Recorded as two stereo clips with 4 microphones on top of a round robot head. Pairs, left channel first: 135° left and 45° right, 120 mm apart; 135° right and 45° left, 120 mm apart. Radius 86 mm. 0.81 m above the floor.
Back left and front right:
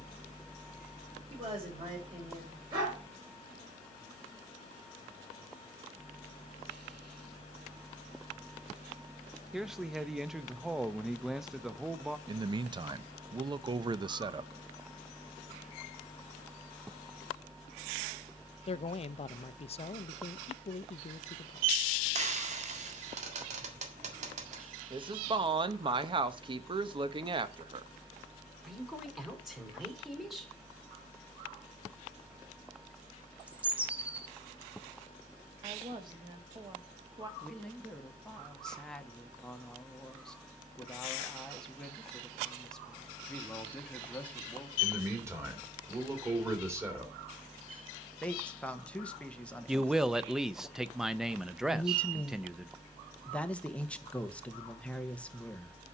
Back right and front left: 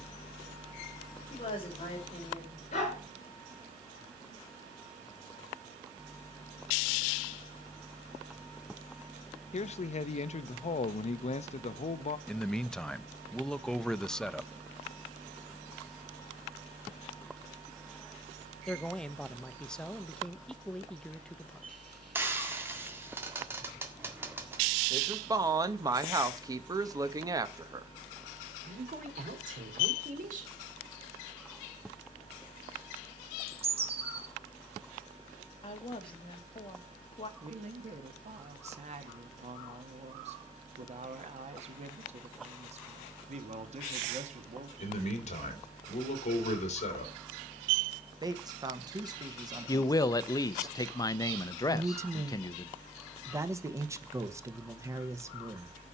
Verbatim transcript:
He was, in my opinion. Scarcely had he entered the hall when he glanced at the whole box. In the meantime, we'll look over the setup. Burgoyne bought a microcell and became equally eager to depart. Missus Bond, my housekeeper, is looking after her. Are you going out tonight, Hamish? I was in that form. What we lingered a while sadly upon our oars, with our eyes riveted upon the sky. We loved it, her dress was woeful. In the meantime, we'll look over the setup. Bates found two species on... You will, at least, take my name and address, continued the... That is the ancient ghost of the Malparius mirror.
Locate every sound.
1.3 s a woman speaking: 90° right, 4.5 m
2.7 s a dog barking: 100° right, 5.5 m
9.5 s a man speaking: 130° right, 0.6 m
12.3 s a man speaking: 55° right, 0.5 m
18.7 s a man speaking: 140° left, 0.5 m
22.1 s frying: 25° right, 1.8 m
24.9 s a woman speaking: 10° right, 1.0 m
28.6 s a woman speaking: 45° left, 2.5 m
33.4 s a bird: 30° left, 1.3 m
35.6 s a woman speaking: 95° right, 1.7 m
37.4 s a woman speaking: 50° left, 1.5 m
43.3 s a man speaking: 60° left, 1.7 m
44.8 s a man speaking: 110° right, 2.5 m
48.2 s a man speaking: 65° left, 1.1 m
49.7 s a man speaking: 125° right, 0.6 m
51.7 s a man speaking: 70° left, 1.0 m